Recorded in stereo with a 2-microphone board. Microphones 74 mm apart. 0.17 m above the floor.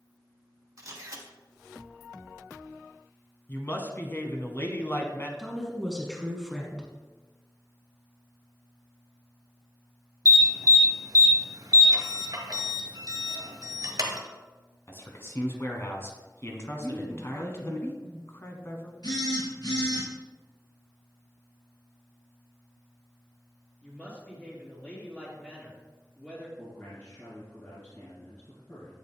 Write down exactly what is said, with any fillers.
You must behave in a ladylike manner. Donovan was a true friend. As for Cassim's warehouse, he entrusted it entirely to the mini. Cried Beverly. You must behave in a ladylike manner, whether or Grant Charlie put out his hand and took her.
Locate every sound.
0.8 s a camera shutter: 45° right (ahead or behind), 1.5 m
3.5 s a woman speaking: 30° left (ahead or behind), 1.1 m
5.4 s a woman speaking: centre (ahead or behind), 1.3 m
10.2 s an alarm: 55° right (ahead or behind), 1.6 m
14.9 s a man speaking: 35° left (ahead or behind), 1.4 m
16.8 s a woman speaking: 30° left (ahead or behind), 1.2 m
19.0 s a phone buzzing: 65° left (ahead or behind), 3.5 m
23.8 s a woman speaking: 15° left (ahead or behind), 3.5 m
26.6 s a man speaking: 35° left (ahead or behind), 2.5 m